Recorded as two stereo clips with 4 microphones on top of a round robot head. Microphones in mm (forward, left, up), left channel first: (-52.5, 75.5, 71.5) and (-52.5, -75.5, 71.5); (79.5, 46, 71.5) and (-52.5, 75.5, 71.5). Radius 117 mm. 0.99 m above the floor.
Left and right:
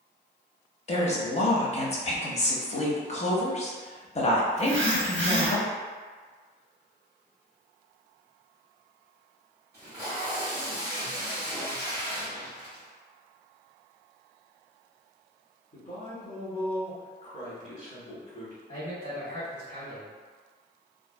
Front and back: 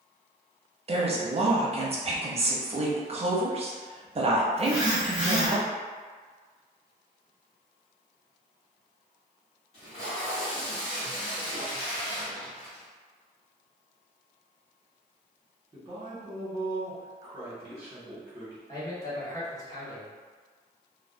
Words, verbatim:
There is a law against picking six-leaf clovers, but I think you can get out. Goodbye, Bobo, cried the assembled group. I admit that my heart was pounding.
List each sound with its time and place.
0.9 s a woman speaking: 130° left, 0.7 m
4.6 s a phone buzzing: 85° left, 1.3 m
9.7 s tape being pulled: 15° right, 0.7 m
15.7 s a man speaking: 105° left, 1.2 m
18.7 s a man speaking: 50° left, 1.5 m